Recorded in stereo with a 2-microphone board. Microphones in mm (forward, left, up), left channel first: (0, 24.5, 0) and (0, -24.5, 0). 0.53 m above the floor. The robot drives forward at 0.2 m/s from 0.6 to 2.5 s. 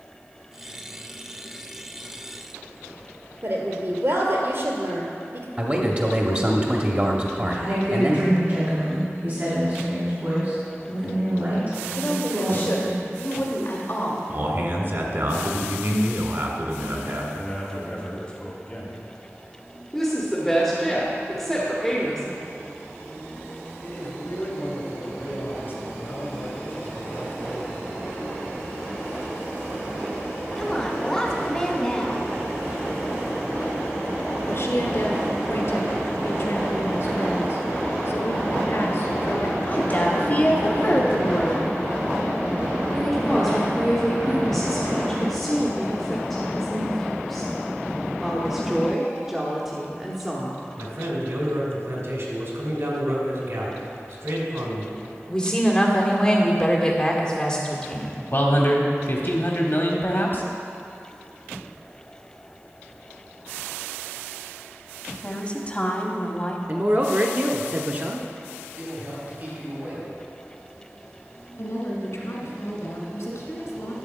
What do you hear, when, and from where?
3.4 s a woman speaking: 55° right (ahead or behind), 1.8 m
5.6 s a man speaking: 30° right (ahead or behind), 0.8 m
7.4 s a woman speaking: 50° right (ahead or behind), 3.5 m
11.9 s a woman speaking: 50° left (ahead or behind), 2 m
14.3 s a man speaking: 50° right (ahead or behind), 1.6 m
17.3 s a man speaking: 20° left (ahead or behind), 2.5 m
19.9 s a woman speaking: 10° left (ahead or behind), 1.2 m
23.8 s a man speaking: 50° left (ahead or behind), 2 m
30.6 s a woman speaking: 15° left (ahead or behind), 1.6 m
34.5 s a woman speaking: 65° left (ahead or behind), 1.6 m
39.7 s a woman speaking: 35° left (ahead or behind), 0.7 m
42.9 s a woman speaking: 5° left (ahead or behind), 1.5 m
48.2 s a woman speaking: 5° right (ahead or behind), 1.0 m
50.8 s a man speaking: 60° right (ahead or behind), 2.5 m
55.3 s a woman speaking: 15° left (ahead or behind), 1.7 m
58.3 s a man speaking: 50° left (ahead or behind), 0.9 m
65.2 s a woman speaking: 30° left (ahead or behind), 1.0 m
66.7 s a man speaking: 35° right (ahead or behind), 1.0 m
68.8 s a man speaking: 40° right (ahead or behind), 4 m
71.6 s a woman speaking: 70° left (ahead or behind), 2 m